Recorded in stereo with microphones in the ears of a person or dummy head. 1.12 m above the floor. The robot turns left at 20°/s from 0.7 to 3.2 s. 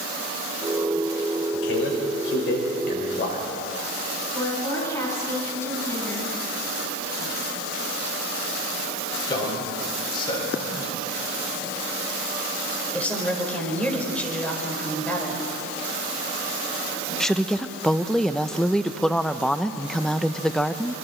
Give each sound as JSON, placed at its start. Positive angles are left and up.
{"t": 1.5, "sound": "a man speaking", "side_deg": 85, "distance_m": 5.5}
{"t": 4.3, "sound": "a woman speaking", "side_deg": 15, "distance_m": 9.5}
{"t": 9.3, "sound": "a man speaking", "side_deg": 25, "distance_m": 6.0}
{"t": 12.9, "sound": "a woman speaking", "side_deg": 5, "distance_m": 4.5}
{"t": 17.2, "sound": "a woman speaking", "side_deg": 0, "distance_m": 0.6}